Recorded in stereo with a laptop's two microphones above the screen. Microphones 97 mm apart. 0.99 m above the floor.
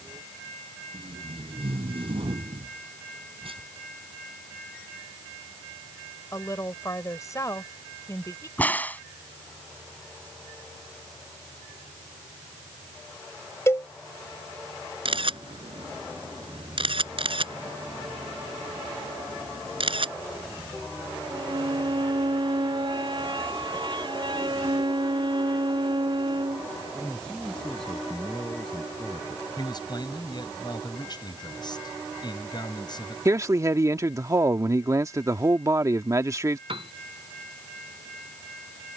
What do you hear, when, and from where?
0.9 s tape being pulled: 60° right (ahead or behind)
6.3 s a woman speaking: 30° left (ahead or behind)
8.6 s a crack: 15° left (ahead or behind)
13.7 s a cowbell: 25° left (ahead or behind)
15.1 s a camera shutter: 55° right (ahead or behind)
21.3 s a violin: 45° right (ahead or behind)
26.9 s a man speaking: 5° left (ahead or behind)
29.6 s a man speaking: 45° left (ahead or behind)
33.2 s a man speaking: 30° right (ahead or behind)
36.7 s a piano: 60° right (ahead or behind)